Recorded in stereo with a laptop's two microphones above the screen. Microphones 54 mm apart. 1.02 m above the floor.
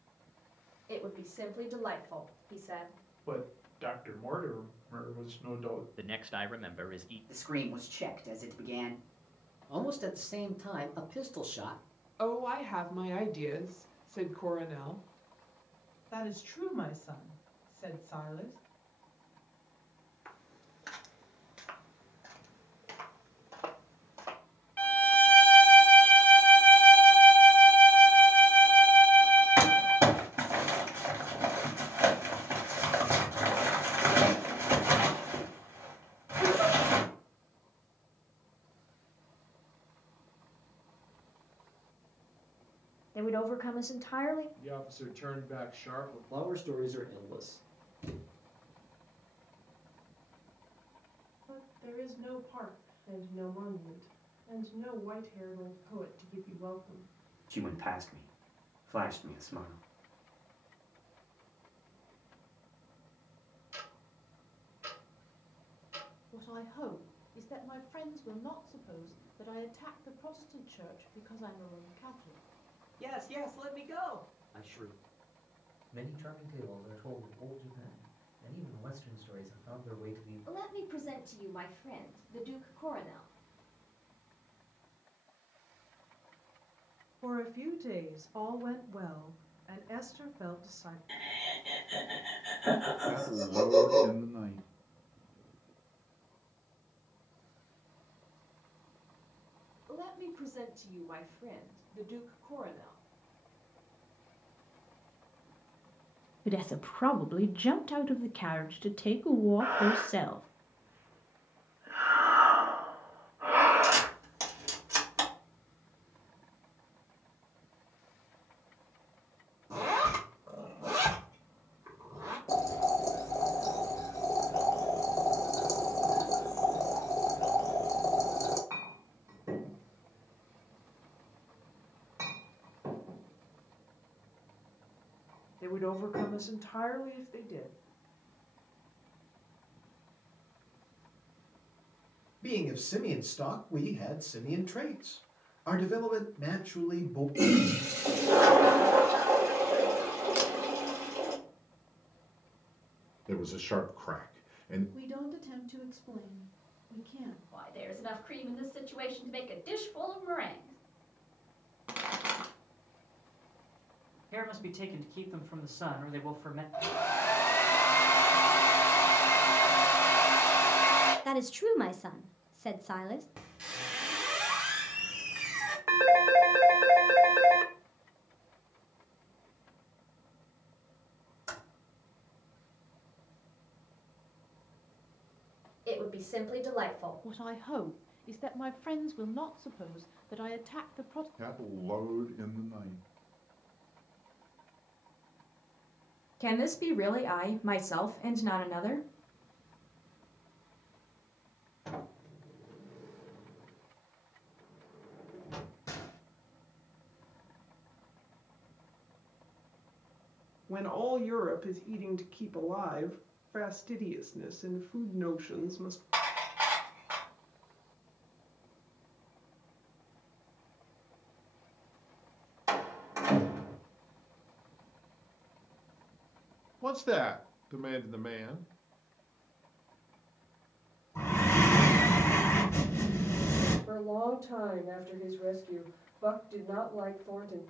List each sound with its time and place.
0.9 s a woman speaking: 75° right (ahead or behind), 2 m; by 3.0 s 40° right (ahead or behind), 1.2 m
3.3 s a man speaking: 10° right (ahead or behind), 1.0 m
6.0 s a man speaking: 20° right (ahead or behind), 0.5 m
7.3 s a man speaking: 75° right (ahead or behind), 1.7 m
9.7 s a man speaking: 30° right (ahead or behind), 1.1 m
12.2 s a woman speaking: 5° left (ahead or behind), 0.7 m
16.1 s a woman speaking: 40° left (ahead or behind), 1.3 m
20.2 s footsteps: 20° left (ahead or behind), 1.1 m; by 24.4 s 65° right (ahead or behind), 2 m
24.8 s a violin: 30° left (ahead or behind), 0.6 m
29.6 s crumpling: 55° right (ahead or behind), 1.9 m
36.4 s a giggle: 60° right (ahead or behind), 2 m
43.1 s a woman speaking: 65° left (ahead or behind), 0.8 m
44.6 s a woman speaking: 10° left (ahead or behind), 1.0 m
46.3 s a man speaking: 85° right, 1.6 m
48.0 s a thud: 50° right (ahead or behind), 2.0 m
51.5 s a woman speaking: 80° right, 1.9 m
57.5 s a man speaking: 75° right (ahead or behind), 1.4 m
63.7 s ticking: 55° right (ahead or behind), 1.3 m
66.3 s a woman speaking: 70° left (ahead or behind), 1.0 m
73.0 s a man speaking: 15° right (ahead or behind), 1.1 m
75.9 s a man speaking: 60° right (ahead or behind), 1.5 m
80.5 s a woman speaking: 40° left (ahead or behind), 0.9 m
87.2 s a woman speaking: 65° right (ahead or behind), 0.7 m
91.1 s laughter: 5° right (ahead or behind), 0.9 m
93.1 s a man speaking: 40° right (ahead or behind), 0.5 m
99.9 s a woman speaking: 60° right (ahead or behind), 0.9 m
106.5 s a woman speaking: 25° left (ahead or behind), 0.5 m
109.6 s breathing: 45° right (ahead or behind), 0.7 m
113.8 s a camera shutter: 65° right (ahead or behind), 1.9 m
119.7 s a zipper: 75° right (ahead or behind), 1.4 m
122.5 s boiling: 75° left (ahead or behind), 1.0 m
128.7 s a clink: 70° right (ahead or behind), 2 m
135.6 s a woman speaking: 60° left (ahead or behind), 0.8 m
142.4 s a man speaking: 30° left (ahead or behind), 1.3 m
147.3 s a toilet flushing: 65° right (ahead or behind), 1.7 m
150.3 s a camera shutter: 40° right (ahead or behind), 0.7 m
153.3 s a man speaking: centre (ahead or behind), 0.9 m
154.9 s a woman speaking: 55° right (ahead or behind), 1.3 m
157.5 s a woman speaking: 30° left (ahead or behind), 1.4 m
161.9 s a pop: 30° right (ahead or behind), 1.6 m
164.3 s a man speaking: 85° right, 1.7 m
166.7 s a hair dryer: 50° left (ahead or behind), 1.5 m
171.2 s a woman speaking: 5° left (ahead or behind), 0.6 m
173.4 s a squeak: 20° right (ahead or behind), 1.1 m
175.9 s a phone ringing: 55° right (ahead or behind), 0.6 m
181.5 s typing on a keyboard: 70° right (ahead or behind), 1.9 m
185.9 s a woman speaking: 70° right (ahead or behind), 2.0 m
187.2 s a woman speaking: 20° left (ahead or behind), 0.6 m
191.4 s a man speaking: 65° right (ahead or behind), 0.8 m
196.4 s a woman speaking: 65° left (ahead or behind), 0.7 m
201.8 s a sliding door: 5° left (ahead or behind), 1.0 m
205.9 s a gunshot: 75° left (ahead or behind), 0.8 m
210.7 s a woman speaking: 25° right (ahead or behind), 0.8 m
216.1 s dishes clattering: 35° right (ahead or behind), 1.0 m
222.7 s a door slam: 75° right (ahead or behind), 1.4 m
226.8 s a man speaking: 15° right (ahead or behind), 0.6 m
231.2 s breathing: 55° left (ahead or behind), 1.1 m
233.9 s a woman speaking: 65° right (ahead or behind), 2.0 m